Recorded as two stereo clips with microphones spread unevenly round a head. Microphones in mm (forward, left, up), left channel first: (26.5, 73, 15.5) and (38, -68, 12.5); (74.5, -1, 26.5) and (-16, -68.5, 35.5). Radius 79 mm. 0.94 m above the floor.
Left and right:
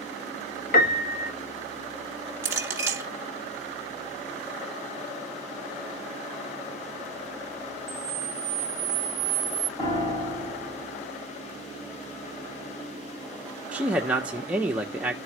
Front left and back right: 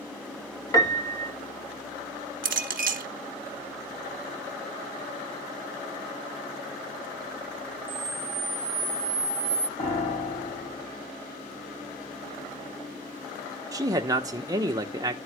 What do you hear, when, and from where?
0.7 s a piano: 95° left, 1.4 m
2.4 s a clink: 160° right, 0.6 m
7.9 s a camera shutter: 100° right, 0.7 m
9.8 s a piano: 35° left, 4.5 m
13.7 s a man speaking: 155° right, 0.8 m